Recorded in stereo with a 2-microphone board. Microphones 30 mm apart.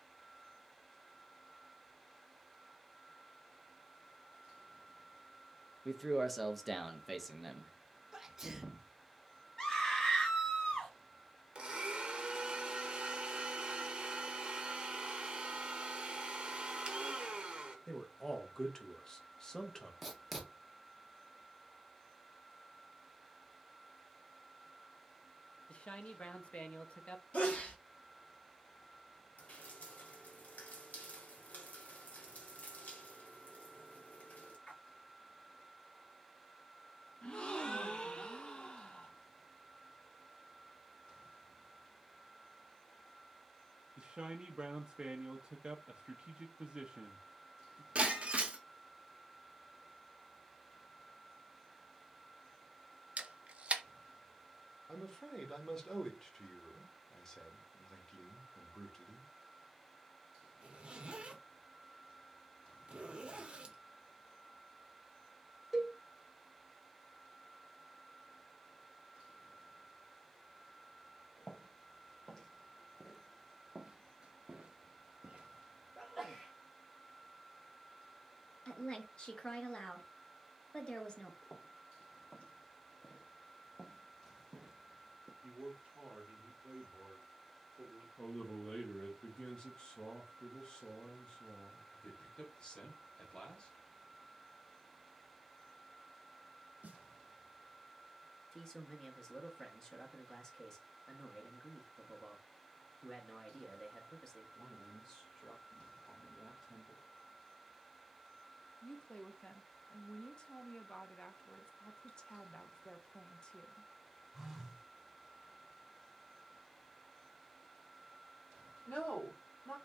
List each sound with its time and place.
5.8 s a man speaking: centre (ahead or behind), 0.5 m
8.1 s a sneeze: 15° right (ahead or behind), 0.6 m
9.6 s a scream: 30° left (ahead or behind), 1.7 m
11.6 s a blender: 35° right (ahead or behind), 0.9 m
17.9 s a man speaking: 15° left (ahead or behind), 0.8 m
20.0 s writing: centre (ahead or behind), 1.0 m
25.7 s a man speaking: 40° left (ahead or behind), 0.6 m
27.3 s a sneeze: 50° left (ahead or behind), 1.0 m
29.4 s dripping: 65° left (ahead or behind), 1.3 m
34.7 s a splash: 50° left (ahead or behind), 1.8 m
37.2 s a gasp: 40° left (ahead or behind), 0.6 m
44.0 s a man speaking: 35° right (ahead or behind), 0.5 m
48.0 s breaking glass: 40° right (ahead or behind), 0.9 m
53.2 s a camera shutter: 45° right (ahead or behind), 0.5 m
54.9 s a man speaking: 20° left (ahead or behind), 1.0 m
60.6 s a zipper: 40° right (ahead or behind), 0.8 m
65.7 s a cowbell: centre (ahead or behind), 1.5 m
71.4 s footsteps: 30° left (ahead or behind), 1.4 m; by 75.5 s 50° right (ahead or behind), 1.2 m
76.0 s a sneeze: 10° left (ahead or behind), 0.6 m
78.7 s a woman speaking: 30° left (ahead or behind), 1.0 m
81.4 s footsteps: 55° left (ahead or behind), 1.9 m; by 85.3 s 30° right (ahead or behind), 0.9 m
85.4 s a man speaking: 40° right (ahead or behind), 1.0 m
88.2 s a man speaking: 30° left (ahead or behind), 0.9 m
91.9 s a man speaking: 35° left (ahead or behind), 1.4 m
96.8 s a snare drum: 70° right (ahead or behind), 0.8 m
98.5 s a man speaking: 15° left (ahead or behind), 1.0 m
104.5 s a man speaking: 15° left (ahead or behind), 1.6 m
108.8 s a woman speaking: 30° left (ahead or behind), 0.6 m
114.3 s a phone buzzing: 5° right (ahead or behind), 1.6 m
118.9 s a woman speaking: 70° left (ahead or behind), 1.7 m